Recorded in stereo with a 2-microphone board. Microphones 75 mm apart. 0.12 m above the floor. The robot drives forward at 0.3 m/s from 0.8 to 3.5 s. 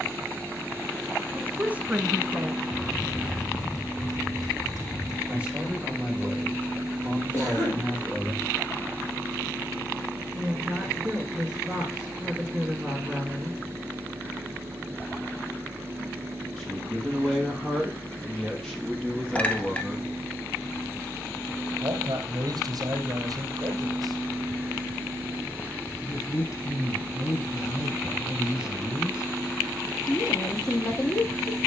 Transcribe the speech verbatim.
Quit whispering, Nicole. I started on my way, on following half of it. We have not built this box for the good of our Valerie. She had given away her heart, and yet she would do without a lover. Walcott raised his eyebrows incredulous. If we've been played now for all these years? Yeah, it seems like a new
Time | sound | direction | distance
1.3 | a woman speaking | 25° right (ahead or behind) | 1.1 m
2.7 | a bell | 45° left (ahead or behind) | 7 m
5.3 | a man speaking | 15° right (ahead or behind) | 5 m
7.3 | a cough | 30° left (ahead or behind) | 3.5 m
10.3 | a woman speaking | 10° right (ahead or behind) | 6.5 m
16.6 | a man speaking | 5° left (ahead or behind) | 4 m
19.4 | a clink | 15° left (ahead or behind) | 1.3 m
21.8 | a man speaking | 55° right (ahead or behind) | 3 m
26.0 | a man speaking | 50° left (ahead or behind) | 2.5 m
30.1 | a woman speaking | 45° left (ahead or behind) | 3.5 m